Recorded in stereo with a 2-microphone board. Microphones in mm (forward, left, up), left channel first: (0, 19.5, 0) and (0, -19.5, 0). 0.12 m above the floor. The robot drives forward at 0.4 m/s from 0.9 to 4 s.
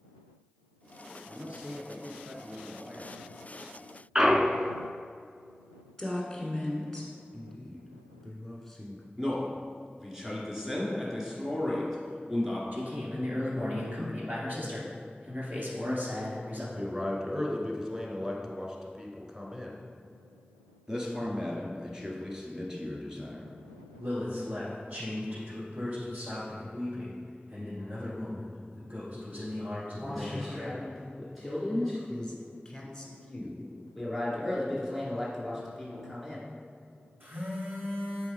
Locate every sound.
1.3 s a man speaking: 30° right (ahead or behind), 1.3 m; by 3.2 s 25° right (ahead or behind), 1.7 m
4.2 s a clunk: 15° right (ahead or behind), 0.6 m
6.0 s a woman speaking: 10° left (ahead or behind), 1.2 m
7.3 s a man speaking: 10° left (ahead or behind), 1.1 m
9.2 s a man speaking: 10° right (ahead or behind), 1.9 m
12.7 s a man speaking: 50° right (ahead or behind), 2 m
16.7 s a man speaking: 20° right (ahead or behind), 1.2 m
20.9 s a man speaking: 15° right (ahead or behind), 1.6 m
24.0 s a man speaking: 55° right (ahead or behind), 2.5 m
29.9 s a man speaking: centre (ahead or behind), 1.9 m
32.1 s a man speaking: 15° left (ahead or behind), 1.4 m
34.0 s a man speaking: 5° right (ahead or behind), 2 m
37.2 s a phone buzzing: 75° right (ahead or behind), 3 m